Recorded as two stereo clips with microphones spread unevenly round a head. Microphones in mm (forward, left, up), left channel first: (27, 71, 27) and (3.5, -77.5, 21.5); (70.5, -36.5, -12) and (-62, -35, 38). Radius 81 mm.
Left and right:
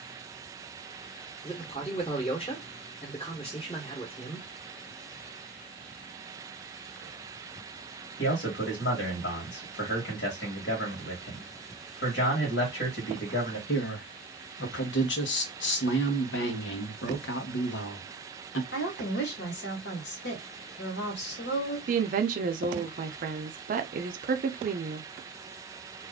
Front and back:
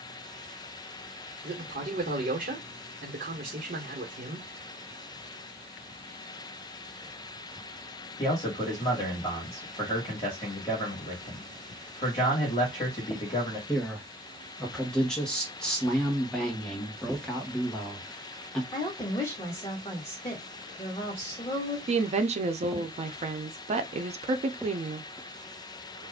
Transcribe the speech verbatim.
Was it the party with Alyosha? Like the conversation I had with him? He also put his mother in bonds, for her contesting the government with him. For John had left her to be the governor. Here, a prodigious slam-banging broke out below. I often wish myself on a spit, to revolve slowly. The invention is old, my friends, but it is perfectly new.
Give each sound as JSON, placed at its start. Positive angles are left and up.
{"t": 1.4, "sound": "a man speaking", "azimuth_deg": 145, "distance_m": 1.1}
{"t": 8.2, "sound": "a man speaking", "azimuth_deg": 65, "distance_m": 1.4}
{"t": 13.7, "sound": "a man speaking", "azimuth_deg": 85, "distance_m": 0.9}
{"t": 18.7, "sound": "a woman speaking", "azimuth_deg": 70, "distance_m": 1.5}
{"t": 21.9, "sound": "a woman speaking", "azimuth_deg": -140, "distance_m": 0.6}